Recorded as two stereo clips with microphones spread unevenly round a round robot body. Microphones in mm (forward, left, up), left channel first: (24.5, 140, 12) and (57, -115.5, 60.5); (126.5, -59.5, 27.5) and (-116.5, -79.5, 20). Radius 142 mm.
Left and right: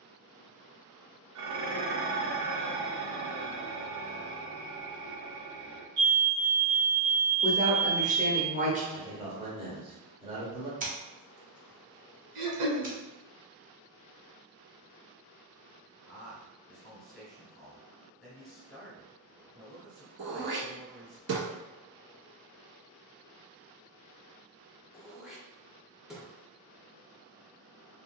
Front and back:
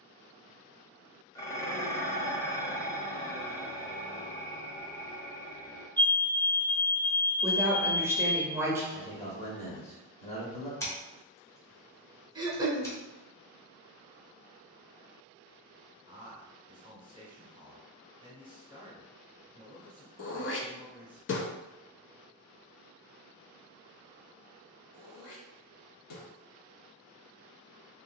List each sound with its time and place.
1.4 s dishes clattering: 70° right, 0.9 m
6.0 s a fire alarm: 70° right, 1.9 m
7.4 s a woman speaking: 120° right, 0.9 m
8.9 s a man speaking: 20° right, 1.2 m
10.8 s scissors: 60° right, 1.0 m
12.3 s throat clearing: 100° right, 0.9 m
16.1 s a man speaking: 160° left, 1.1 m
20.2 s throat clearing: 35° right, 0.6 m
24.9 s throat clearing: 10° left, 0.7 m